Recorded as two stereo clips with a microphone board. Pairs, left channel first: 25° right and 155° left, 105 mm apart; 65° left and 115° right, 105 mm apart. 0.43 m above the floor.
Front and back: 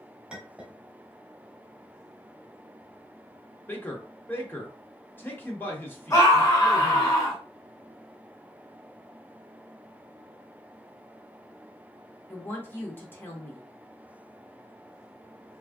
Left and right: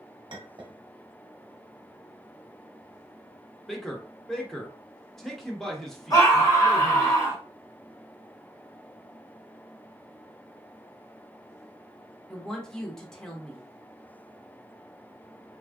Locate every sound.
0.3 s a clink: 125° right, 0.8 m
3.7 s a man speaking: 15° right, 0.7 m
6.1 s a scream: 25° left, 1.5 m
12.3 s a woman speaking: 10° right, 0.7 m